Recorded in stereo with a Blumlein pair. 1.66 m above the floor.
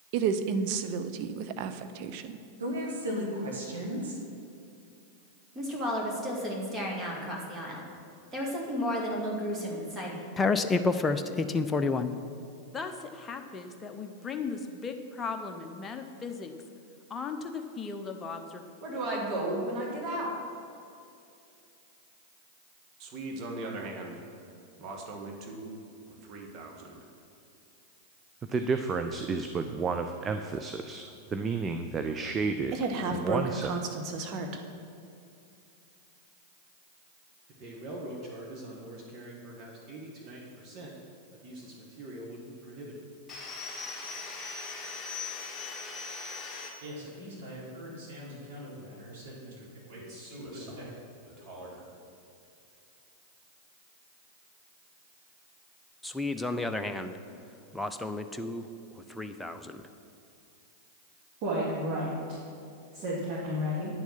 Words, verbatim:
It is incivility with affectation. Don't ask silly questions. Mister Waller was still sitting staring out across the aisle. There was something more than a little gruesome in the sight of him. Paris, April first, eighteen forty-one. Thus it happens that we bring this big problem in metaphysics onto the field of observation. Where do I go when I get out? Swedes, on the other hand, lost only two or three thousand. The difference is but one of emphasis, the meaning that is shaded. It had half broken Constance's heart. If a railroad charges on ores carrying perhaps eighty to ninety percent of useless material would be prohibited. Yes, at least I have heard Sam's account of the matter, said Mister Pickwick. It's suicide, the taller. Swedes, on the other hand, lost only two or three thousand. Quite right, said Captain Wright.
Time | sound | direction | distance
0.1 | a woman speaking | 45° right | 0.7 m
2.6 | a woman speaking | 70° right | 1.8 m
5.5 | a woman speaking | 20° right | 2.5 m
10.4 | a man speaking | 15° left | 0.5 m
12.7 | a woman speaking | 20° left | 0.9 m
18.8 | a woman speaking | 25° right | 3 m
23.0 | a man speaking | 35° right | 1.6 m
28.4 | a man speaking | 20° right | 0.5 m
32.7 | a woman speaking | 35° right | 1.3 m
37.5 | a man speaking | 30° right | 1.6 m
43.3 | sawing | 15° left | 1.7 m
46.8 | a man speaking | 55° right | 4 m
49.9 | a man speaking | 30° right | 4 m
56.0 | a man speaking | 5° left | 0.6 m
61.4 | a woman speaking | 45° right | 2 m